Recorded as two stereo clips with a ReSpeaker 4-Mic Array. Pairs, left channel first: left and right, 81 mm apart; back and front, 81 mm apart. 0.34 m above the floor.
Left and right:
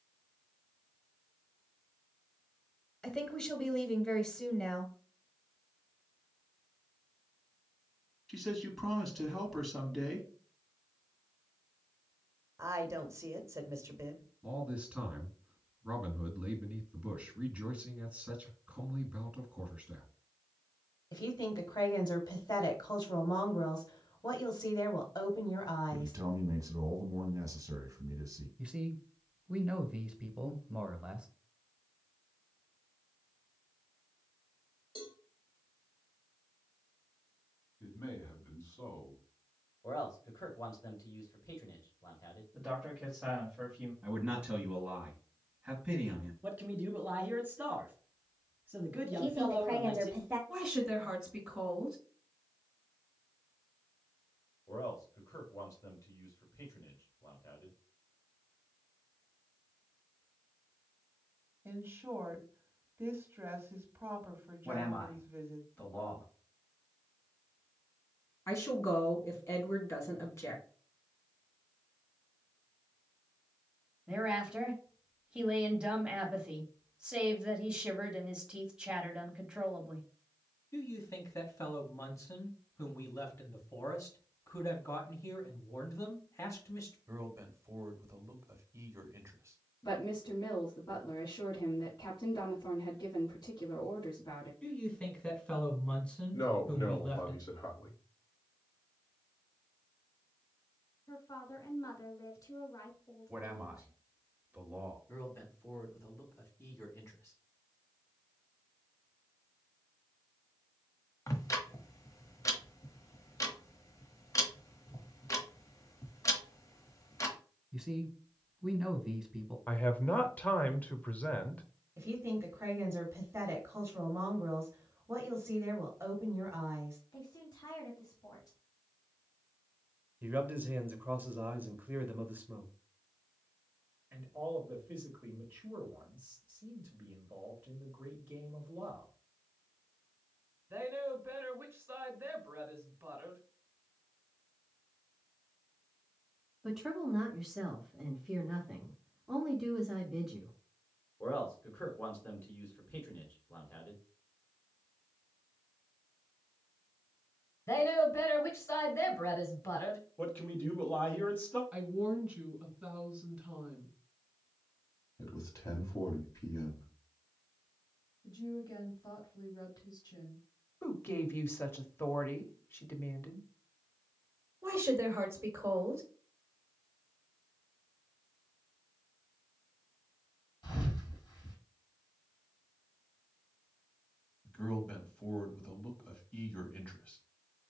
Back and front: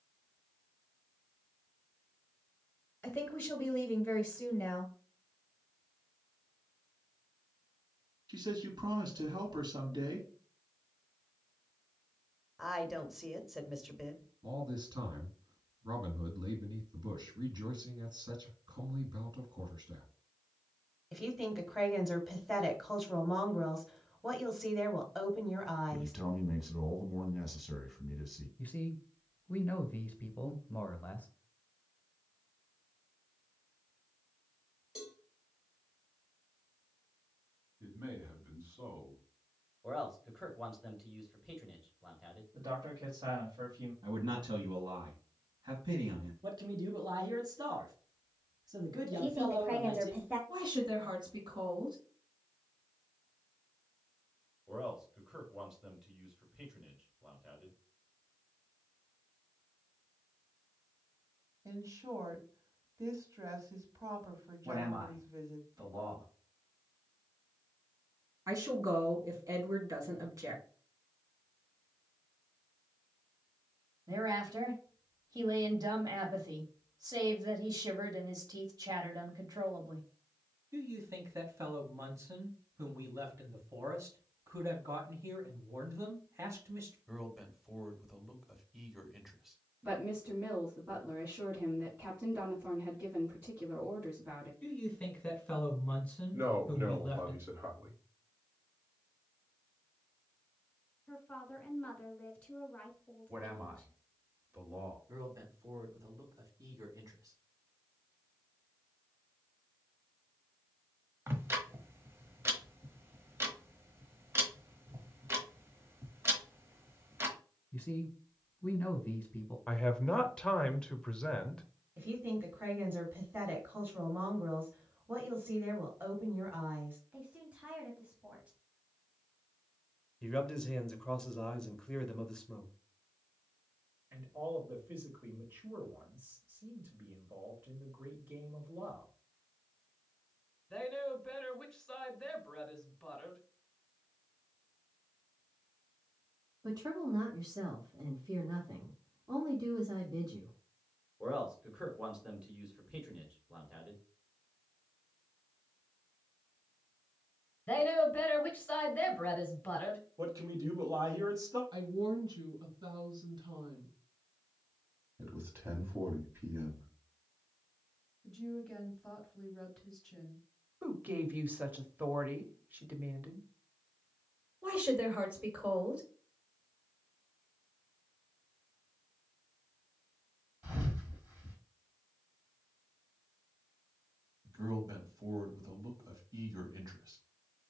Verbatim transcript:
I think we shall be leaving very soon now. She says you promised to help her someday. I don't see it, said Mister Bib. All this time, Robin Hood lay beneath the bush, rejoicing at such a comely bout of quarterstaff. If you think the Cragans are pathetic cultural mongrels, what you'll see there will open your eyes. What you tell me makes it all the more necessary for me to see. You see, we know these people, more or less. It may have been so. Or else the Kirk wants them to use for patronage, Blount added. The doctor kept silent for a few minutes. I would not tell you a lie. Have pity on him. What can we do but lie here and starve? So the good young fellow... If you think the Cragans are pathetic... Why should their hearts be cold? Or else the Kirk wants them to use for patronage, Blount added. In short, this dress is proper for Geoffrey's visit. The law. I shall go if Edward doesn't object. Thereafter, he lay in dumb apathy, save that he shivered and his teeth chattered uncontrollably. Do you think that fellow Munson, whom we left in the forest, could have gotten here and warned them? Asked Mister The Earl bent forward with a look of eager interest. But Mister Mills, the butler, assured him that Captain Donnithorne had given particular orders about it. Do you think that fellow Munson... No, whom no, we left Molly said hotly. Her father and mother lived to a ripe old age. What am I? The law. The Earl bent forward with a look of eager interest. You see, we know these people. I have not time to present. If you think the Cragans are pathetic cultural mongrels, what you'll see there will open your eyes. They seem tired of the sport. He rubbed his hands across his eyes and cleared them of the smoke. And all of the physically mature ones seemed to be involved in the great game of love. They know better which side their bread is buttered. But trouble not yourself, and fear nothing. Only do as I bid you. Or else the Kirk wants them to use for patronage, Blount added. They know better which side their bread is buttered. What can we do but lie here and stuff? I warned you a thousand times. It was ten forty p m The Jew again thoughtfully rubbed his chin. Who gave you such authority? She demanded. Why should their hearts be cold? The girl bent forward with a look of eager interest.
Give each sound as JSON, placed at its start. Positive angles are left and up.
{"t": 3.0, "sound": "a woman speaking", "azimuth_deg": 150, "distance_m": 1.0}
{"t": 8.3, "sound": "a man speaking", "azimuth_deg": 5, "distance_m": 2.0}
{"t": 12.6, "sound": "a woman speaking", "azimuth_deg": -85, "distance_m": 1.1}
{"t": 14.4, "sound": "a man speaking", "azimuth_deg": -10, "distance_m": 3.5}
{"t": 21.1, "sound": "a woman speaking", "azimuth_deg": 90, "distance_m": 1.6}
{"t": 25.9, "sound": "a man speaking", "azimuth_deg": -90, "distance_m": 1.7}
{"t": 28.6, "sound": "a man speaking", "azimuth_deg": -150, "distance_m": 0.9}
{"t": 35.0, "sound": "a cowbell", "azimuth_deg": 85, "distance_m": 2.5}
{"t": 37.8, "sound": "a man speaking", "azimuth_deg": 50, "distance_m": 2.0}
{"t": 39.8, "sound": "a man speaking", "azimuth_deg": 90, "distance_m": 1.8}
{"t": 42.5, "sound": "a man speaking", "azimuth_deg": 0, "distance_m": 2.5}
{"t": 44.0, "sound": "a man speaking", "azimuth_deg": -15, "distance_m": 3.0}
{"t": 46.4, "sound": "a man speaking", "azimuth_deg": -20, "distance_m": 3.0}
{"t": 49.1, "sound": "a woman speaking", "azimuth_deg": -30, "distance_m": 1.6}
{"t": 50.5, "sound": "a woman speaking", "azimuth_deg": -10, "distance_m": 3.0}
{"t": 54.7, "sound": "a man speaking", "azimuth_deg": 85, "distance_m": 2.0}
{"t": 61.6, "sound": "a woman speaking", "azimuth_deg": -30, "distance_m": 2.0}
{"t": 64.6, "sound": "a man speaking", "azimuth_deg": 25, "distance_m": 3.5}
{"t": 68.5, "sound": "a woman speaking", "azimuth_deg": 40, "distance_m": 3.0}
{"t": 74.1, "sound": "a woman speaking", "azimuth_deg": -15, "distance_m": 1.9}
{"t": 80.7, "sound": "a man speaking", "azimuth_deg": 45, "distance_m": 2.0}
{"t": 87.1, "sound": "a man speaking", "azimuth_deg": -90, "distance_m": 1.4}
{"t": 89.8, "sound": "a woman speaking", "azimuth_deg": 60, "distance_m": 2.5}
{"t": 94.6, "sound": "a man speaking", "azimuth_deg": 140, "distance_m": 1.5}
{"t": 96.3, "sound": "a man speaking", "azimuth_deg": 60, "distance_m": 3.0}
{"t": 101.1, "sound": "a woman speaking", "azimuth_deg": 105, "distance_m": 2.0}
{"t": 103.3, "sound": "a man speaking", "azimuth_deg": -35, "distance_m": 1.6}
{"t": 105.1, "sound": "a man speaking", "azimuth_deg": 40, "distance_m": 3.0}
{"t": 111.3, "sound": "ticking", "azimuth_deg": 50, "distance_m": 1.1}
{"t": 117.7, "sound": "a man speaking", "azimuth_deg": -165, "distance_m": 1.2}
{"t": 119.7, "sound": "a man speaking", "azimuth_deg": 120, "distance_m": 0.8}
{"t": 122.0, "sound": "a woman speaking", "azimuth_deg": -50, "distance_m": 1.9}
{"t": 127.1, "sound": "a woman speaking", "azimuth_deg": 70, "distance_m": 1.6}
{"t": 130.2, "sound": "a man speaking", "azimuth_deg": -110, "distance_m": 1.0}
{"t": 134.1, "sound": "a man speaking", "azimuth_deg": -40, "distance_m": 1.2}
{"t": 140.7, "sound": "a woman speaking", "azimuth_deg": -110, "distance_m": 1.4}
{"t": 146.6, "sound": "a woman speaking", "azimuth_deg": 0, "distance_m": 1.9}
{"t": 151.2, "sound": "a man speaking", "azimuth_deg": 70, "distance_m": 1.5}
{"t": 157.7, "sound": "a woman speaking", "azimuth_deg": 125, "distance_m": 1.2}
{"t": 160.2, "sound": "a man speaking", "azimuth_deg": 30, "distance_m": 2.5}
{"t": 161.7, "sound": "a woman speaking", "azimuth_deg": -15, "distance_m": 2.5}
{"t": 165.2, "sound": "a man speaking", "azimuth_deg": 55, "distance_m": 2.5}
{"t": 168.2, "sound": "a woman speaking", "azimuth_deg": 100, "distance_m": 2.5}
{"t": 170.8, "sound": "a woman speaking", "azimuth_deg": 55, "distance_m": 1.1}
{"t": 174.6, "sound": "a woman speaking", "azimuth_deg": -60, "distance_m": 1.7}
{"t": 180.6, "sound": "a thud", "azimuth_deg": 65, "distance_m": 3.5}
{"t": 184.4, "sound": "a man speaking", "azimuth_deg": 20, "distance_m": 2.0}